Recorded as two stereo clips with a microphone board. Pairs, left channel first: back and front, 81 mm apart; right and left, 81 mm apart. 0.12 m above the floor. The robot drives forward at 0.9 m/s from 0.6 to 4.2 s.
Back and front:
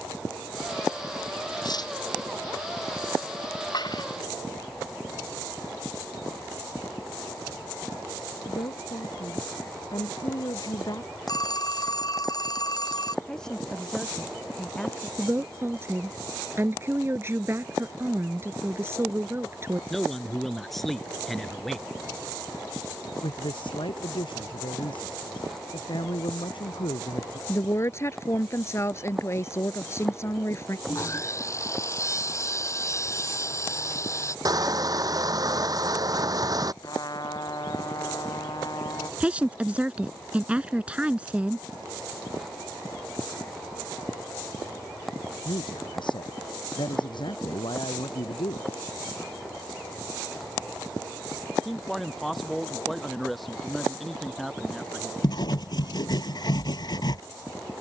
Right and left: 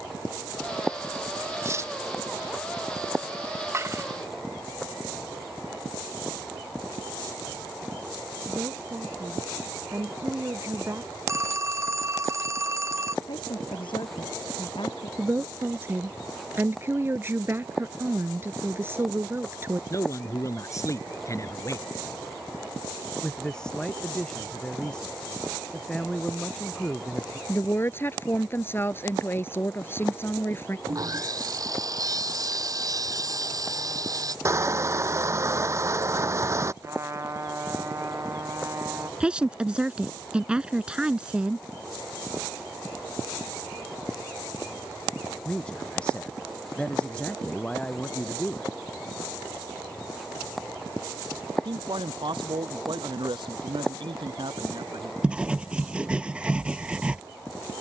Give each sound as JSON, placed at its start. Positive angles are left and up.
{"t": 1.6, "sound": "cutlery clinking", "azimuth_deg": 145}
{"t": 3.7, "sound": "dishes clattering", "azimuth_deg": 150}
{"t": 8.4, "sound": "a woman speaking", "azimuth_deg": 145}
{"t": 11.3, "sound": "a phone ringing", "azimuth_deg": 145}
{"t": 13.2, "sound": "a woman speaking", "azimuth_deg": -95}
{"t": 15.2, "sound": "a woman speaking", "azimuth_deg": 45}
{"t": 19.9, "sound": "a man speaking", "azimuth_deg": -95}
{"t": 23.2, "sound": "a man speaking", "azimuth_deg": -170}
{"t": 27.5, "sound": "a woman speaking", "azimuth_deg": -140}
{"t": 30.9, "sound": "sawing", "azimuth_deg": 130}
{"t": 34.5, "sound": "crushing", "azimuth_deg": 40}
{"t": 36.8, "sound": "a trumpet", "azimuth_deg": 145}
{"t": 39.2, "sound": "a woman speaking", "azimuth_deg": 40}
{"t": 45.5, "sound": "a man speaking", "azimuth_deg": -165}
{"t": 51.6, "sound": "a man speaking", "azimuth_deg": 90}
{"t": 55.2, "sound": "writing", "azimuth_deg": 165}